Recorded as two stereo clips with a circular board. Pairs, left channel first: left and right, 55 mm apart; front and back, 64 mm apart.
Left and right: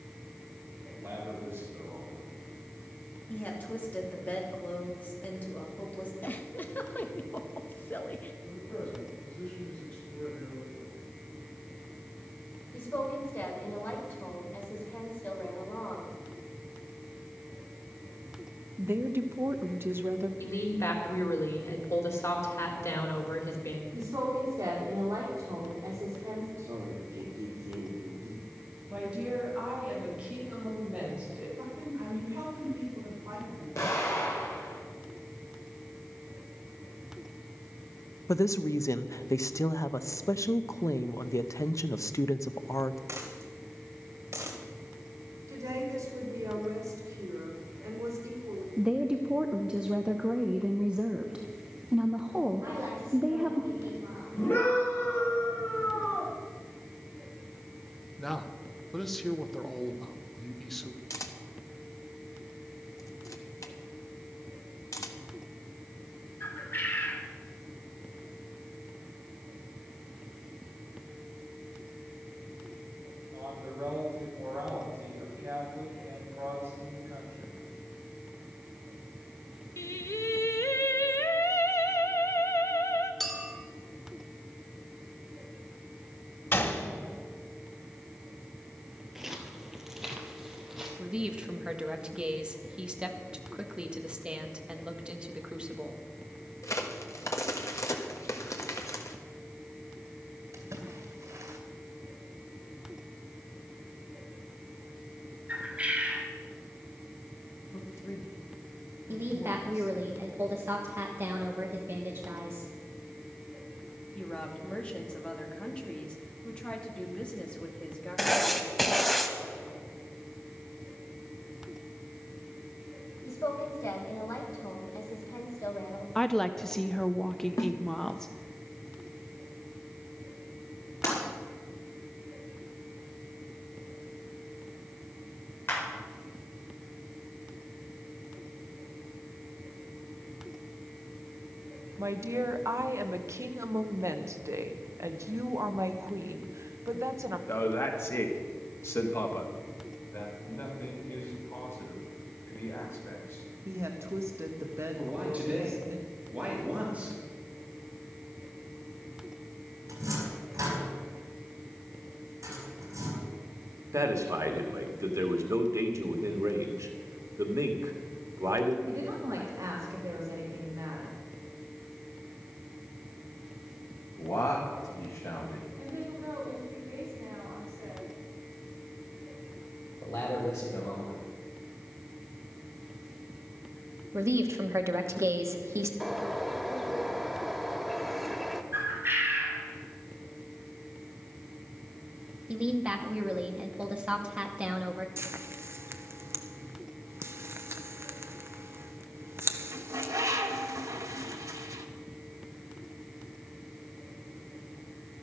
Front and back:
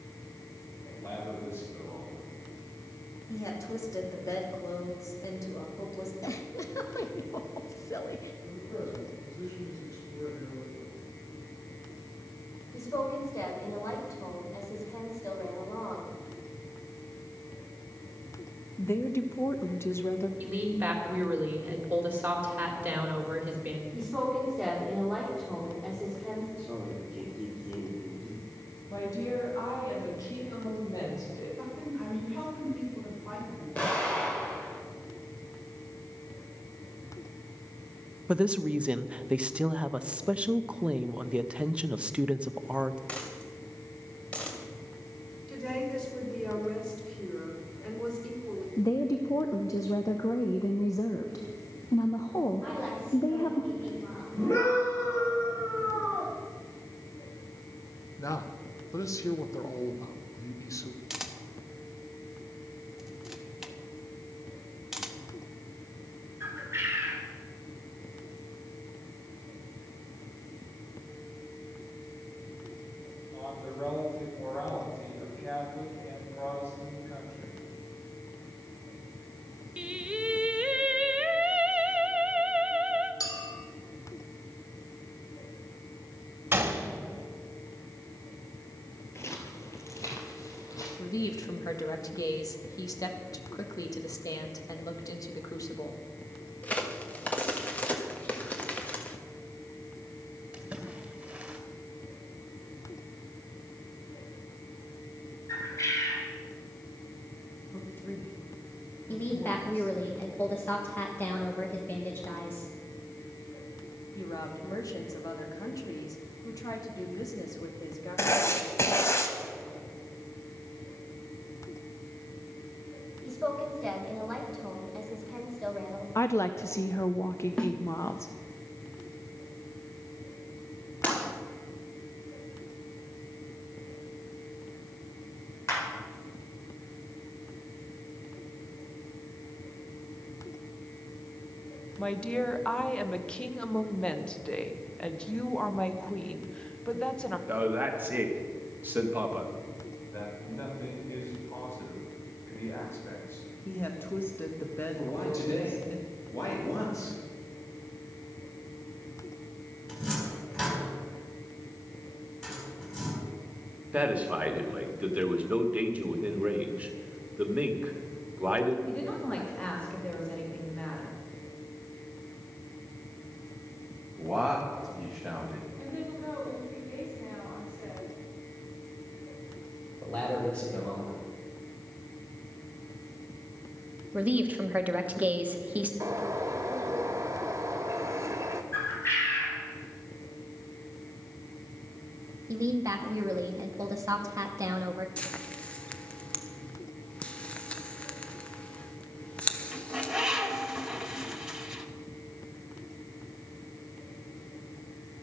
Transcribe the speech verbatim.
He had twisted the bedclothes into a hopeless end. I know, silly. He spoke instead in a light tone as his pen still ran along. Their deportment is rather... He leaned back wearily and pulled a soft hat down over his big... He spoke instead in a light tone as his pen... My dear, I am the king among men today. Oftentimes you help people to fight them. For this reason, they still have a special claim on the attention of students of art. Today this would be a rest cure, and was equally... Their deportment is rather grave and reserved, and on the whole, they have... Now, let us hear what they're all about. Will you be so... On the relative morality of Catholic and Protestant countries. Relieved from her direct gaze, he stepped quickly to the stand and looked into the crucible. Book three. He leaned back wearily and pulled a soft hat down over his bandaged eyes. He robbed merchants of other countries who tried to do business with his government. He spoke instead in a light tone as his pen still ran over. I'd like to see her walking eight miles. My dear, I am a king among men today, and you are my queen, but that's enough. Oh, that's it, said Papa. That nothing is positive in the aspects. He had twisted the bed. Why today? Why at once? Satisfied, anyway, that there was no danger within range, the mink glided. He did not like to ask if there was anything the matter. What? He shouted. And they will know in three days now, I said. The latter listened a moment. Relieved from her direct gaze, he... He leaned back wearily and pulled a soft hat down over...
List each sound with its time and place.
0.9 s a man speaking: 40° right, 7.5 m
3.3 s a woman speaking: 30° left, 3 m
6.2 s a giggle: 35° left, 1.0 m
8.4 s a man speaking: 25° left, 7.5 m
12.7 s a woman speaking: 35° left, 3.5 m
18.8 s a woman speaking: 45° right, 1.0 m
20.4 s a woman speaking: 115° left, 3 m
23.9 s a woman speaking: 80° right, 4 m
26.6 s a man speaking: 85° right, 3 m
28.9 s a woman speaking: 20° right, 6 m
31.6 s a woman speaking: 70° right, 4 m
33.8 s an explosion: 65° left, 3.5 m
38.3 s a woman speaking: 110° left, 0.7 m
43.1 s a dropped coin: 65° right, 2 m
45.5 s a woman speaking: 80° right, 4 m
48.8 s a woman speaking: 20° right, 0.9 m
52.6 s a woman speaking: 50° right, 4.5 m
54.3 s a scream: 40° left, 5 m
58.2 s a man speaking: 5° left, 1.1 m
61.1 s a camera shutter: 95° left, 1.2 m
66.4 s a bird: 130° left, 2.0 m
73.3 s a man speaking: 45° right, 7 m
79.8 s singing: 110° left, 0.7 m
83.2 s a clink: 5° left, 2 m
86.5 s a gunshot: 130° left, 1.9 m
89.2 s footsteps: 10° right, 1.6 m
91.0 s a woman speaking: 20° right, 1.6 m
96.6 s a crack: 65° left, 1.4 m
100.5 s a splash: 105° right, 2 m
105.5 s a bird: 25° right, 2.5 m
107.7 s a man speaking: 55° left, 2 m
109.1 s a woman speaking: 55° right, 1.4 m
114.2 s a woman speaking: 20° left, 2 m
118.2 s writing: straight ahead, 1.4 m
123.2 s a woman speaking: 85° left, 4 m
126.2 s a woman speaking: 15° left, 0.6 m
127.6 s a snare drum: 75° left, 0.8 m
131.0 s breaking glass: 60° left, 5.5 m
135.7 s a clap: 40° left, 4.5 m
142.0 s a woman speaking: 70° right, 1.1 m
147.5 s a man speaking: 125° left, 1.7 m
150.1 s a man speaking: 50° left, 4 m
153.7 s a woman speaking: 55° right, 1.2 m
155.0 s a man speaking: 25° right, 3 m
159.9 s a cupboard door: 80° right, 5 m
163.9 s a man speaking: 110° right, 1.8 m
168.9 s a woman speaking: 70° right, 2.5 m
174.2 s a man speaking: 95° left, 1.9 m
175.8 s a woman speaking: 50° right, 6.5 m
180.0 s a man speaking: 65° left, 5 m
184.1 s a woman speaking: 115° right, 1.3 m
186.0 s a bird: straight behind, 1.2 m
188.7 s a bird: 45° right, 3.5 m
192.5 s a woman speaking: 155° right, 0.9 m
195.2 s frying: 65° right, 0.8 m
199.7 s a bird: 100° right, 1.3 m